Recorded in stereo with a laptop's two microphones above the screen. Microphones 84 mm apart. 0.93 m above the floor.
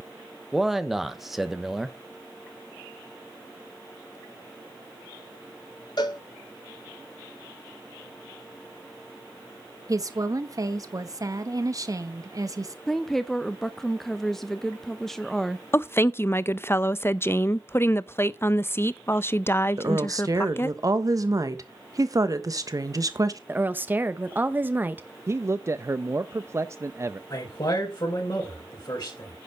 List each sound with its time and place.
0.5 s a man speaking: 5° right (ahead or behind), 0.9 m
6.0 s a cowbell: 60° left (ahead or behind), 1.5 m
9.9 s a woman speaking: 40° right (ahead or behind), 1.2 m
12.9 s a woman speaking: 5° left (ahead or behind), 0.7 m
15.7 s a woman speaking: 30° left (ahead or behind), 0.5 m
19.8 s a woman speaking: 45° right (ahead or behind), 1.2 m
23.5 s a woman speaking: 25° right (ahead or behind), 0.8 m
25.3 s a man speaking: 30° right (ahead or behind), 0.5 m
27.3 s a man speaking: 60° left (ahead or behind), 4.5 m